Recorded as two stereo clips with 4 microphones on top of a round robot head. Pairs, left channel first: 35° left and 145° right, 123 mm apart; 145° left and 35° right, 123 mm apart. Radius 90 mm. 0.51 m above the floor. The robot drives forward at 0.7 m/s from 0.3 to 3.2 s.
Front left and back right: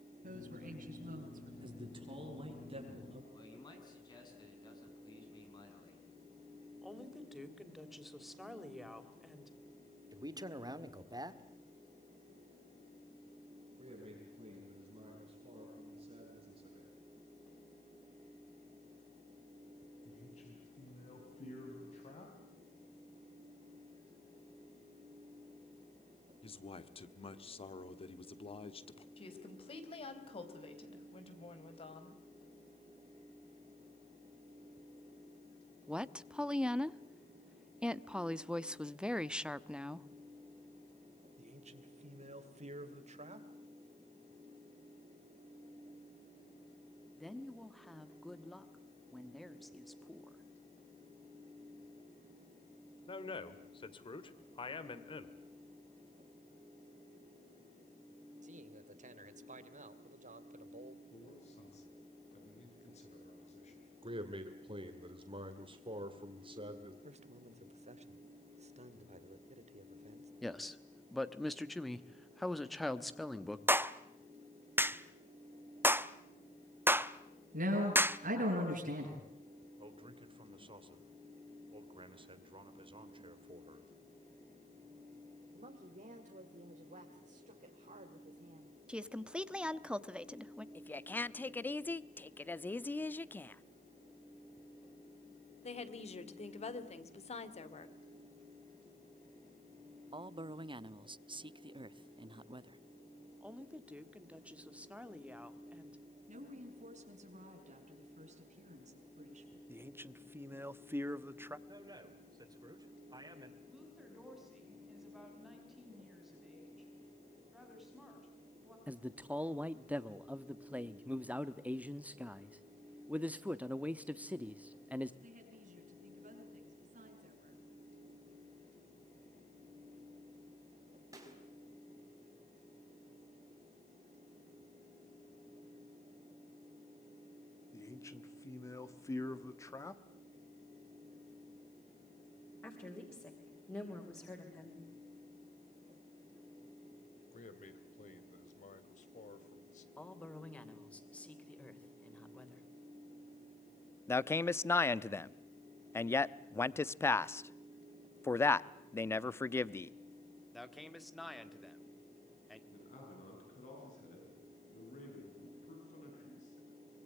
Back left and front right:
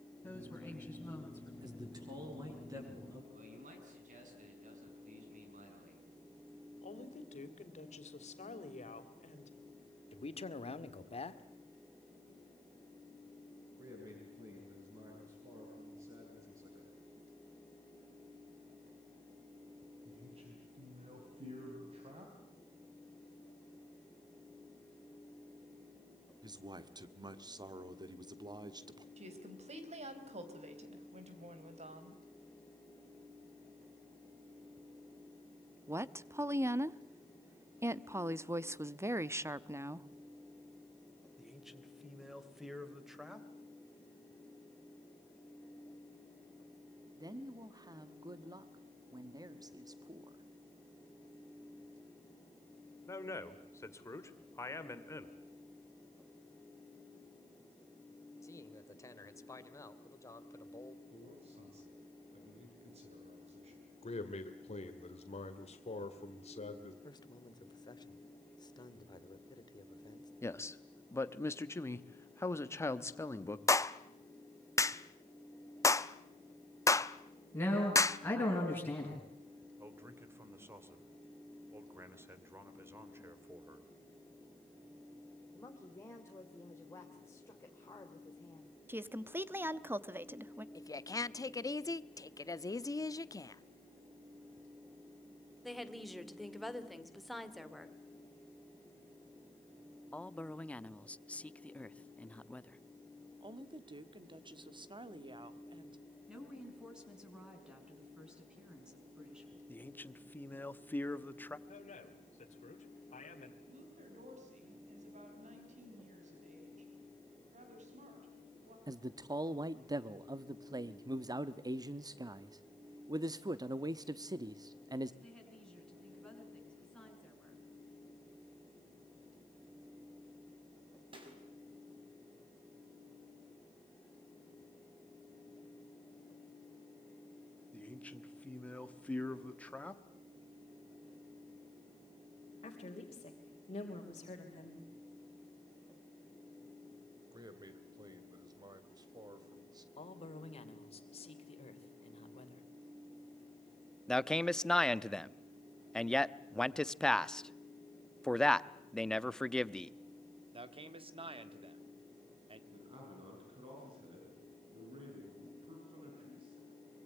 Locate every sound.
0.2 s a woman speaking: 140° right, 5 m; by 1.5 s 145° right, 5.5 m
1.6 s a man speaking: 90° right, 7 m; by 3.2 s 100° right, 7 m
3.3 s a man speaking: 20° right, 7 m
6.8 s a woman speaking: 125° left, 3.5 m
10.1 s a man speaking: 165° left, 1.8 m
13.8 s a man speaking: 95° right, 7.5 m
20.1 s a man speaking: 5° left, 5 m
26.4 s a man speaking: 10° left, 1.7 m
29.2 s a woman speaking: 5° right, 4 m
35.9 s a woman speaking: 70° right, 0.9 m
41.4 s a man speaking: 120° right, 3 m
47.1 s a woman speaking: 55° right, 1.4 m
53.1 s a man speaking: 80° left, 2 m
58.4 s a man speaking: 150° right, 2 m
61.1 s a man speaking: straight ahead, 8 m
64.0 s a man speaking: 170° left, 2 m
67.0 s a man speaking: 165° right, 1.8 m
70.4 s a man speaking: 125° left, 1.0 m
73.7 s a clap: 165° left, 0.9 m
77.5 s a man speaking: 140° right, 6.5 m
79.8 s a man speaking: 105° right, 3 m
85.5 s a woman speaking: 150° right, 2 m
88.9 s a woman speaking: 75° right, 1.1 m
90.8 s a woman speaking: 100° left, 0.9 m
95.6 s a woman speaking: 55° left, 2 m
100.1 s a man speaking: 140° right, 0.8 m
103.4 s a woman speaking: 70° right, 1.7 m
106.3 s a woman speaking: 120° right, 5.5 m
109.7 s a man speaking: 170° right, 1.1 m
111.7 s a man speaking: 165° left, 2.5 m
113.7 s a woman speaking: 55° right, 5 m
118.9 s a man speaking: 70° right, 0.8 m
125.2 s a woman speaking: 130° right, 6.5 m
131.1 s a snare drum: 80° right, 5 m
137.7 s a man speaking: 75° left, 1.5 m
142.6 s a woman speaking: 105° left, 3.5 m
147.3 s a man speaking: 20° left, 2.5 m
150.0 s a man speaking: 115° left, 3 m
154.1 s a man speaking: 65° left, 0.6 m
160.5 s a man speaking: 55° right, 1.8 m
162.7 s a man speaking: 15° left, 8 m